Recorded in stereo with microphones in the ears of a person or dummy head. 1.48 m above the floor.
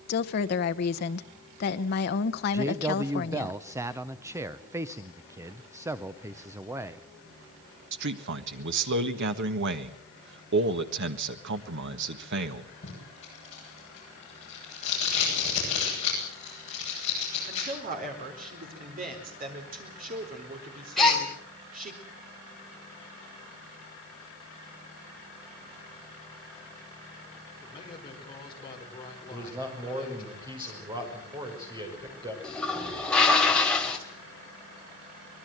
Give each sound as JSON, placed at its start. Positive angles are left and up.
{"t": 0.1, "sound": "a woman speaking", "side_deg": 55, "distance_m": 1.1}
{"t": 2.5, "sound": "a man speaking", "side_deg": -15, "distance_m": 0.7}
{"t": 7.9, "sound": "a man speaking", "side_deg": -60, "distance_m": 1.6}
{"t": 12.8, "sound": "tape being pulled", "side_deg": 40, "distance_m": 10.0}
{"t": 17.4, "sound": "a woman speaking", "side_deg": -45, "distance_m": 4.5}
{"t": 21.0, "sound": "a gasp", "side_deg": 5, "distance_m": 3.5}
{"t": 27.6, "sound": "a man speaking", "side_deg": 25, "distance_m": 5.5}
{"t": 29.3, "sound": "a man speaking", "side_deg": -20, "distance_m": 6.0}
{"t": 32.4, "sound": "a toilet flushing", "side_deg": 5, "distance_m": 2.5}